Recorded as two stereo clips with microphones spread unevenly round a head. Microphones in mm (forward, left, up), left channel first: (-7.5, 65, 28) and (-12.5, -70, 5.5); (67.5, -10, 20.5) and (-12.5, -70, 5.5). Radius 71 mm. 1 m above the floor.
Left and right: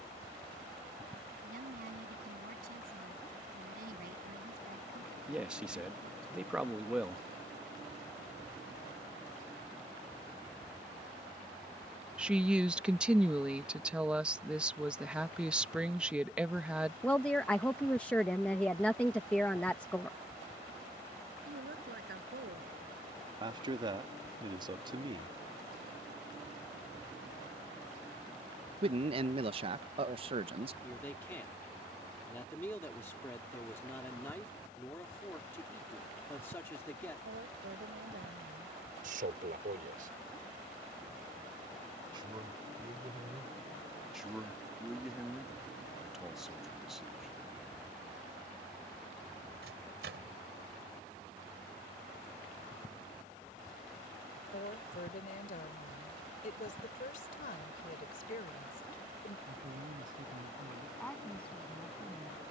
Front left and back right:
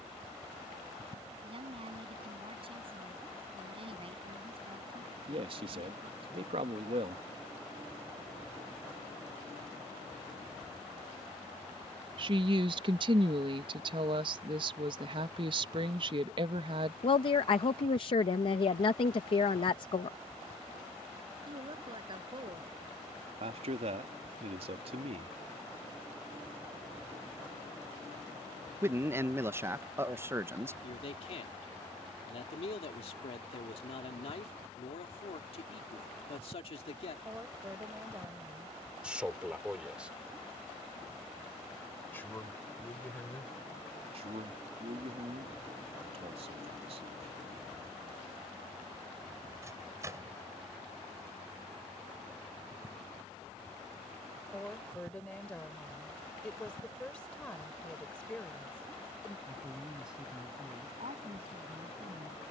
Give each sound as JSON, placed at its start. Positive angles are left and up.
{"t": 1.4, "sound": "a woman speaking", "azimuth_deg": -115}
{"t": 5.3, "sound": "a man speaking", "azimuth_deg": -170}
{"t": 12.2, "sound": "a woman speaking", "azimuth_deg": -170}
{"t": 17.0, "sound": "a woman speaking", "azimuth_deg": 5}
{"t": 21.5, "sound": "a woman speaking", "azimuth_deg": -105}
{"t": 23.4, "sound": "a man speaking", "azimuth_deg": -145}
{"t": 28.8, "sound": "a man speaking", "azimuth_deg": -95}
{"t": 30.8, "sound": "a man speaking", "azimuth_deg": 10}
{"t": 37.2, "sound": "a woman speaking", "azimuth_deg": -75}
{"t": 39.0, "sound": "a man speaking", "azimuth_deg": -65}
{"t": 42.1, "sound": "a man speaking", "azimuth_deg": -30}
{"t": 44.1, "sound": "a man speaking", "azimuth_deg": 180}
{"t": 49.6, "sound": "a microwave", "azimuth_deg": -80}
{"t": 54.5, "sound": "a woman speaking", "azimuth_deg": 120}
{"t": 59.5, "sound": "a man speaking", "azimuth_deg": -60}
{"t": 61.0, "sound": "a woman speaking", "azimuth_deg": 170}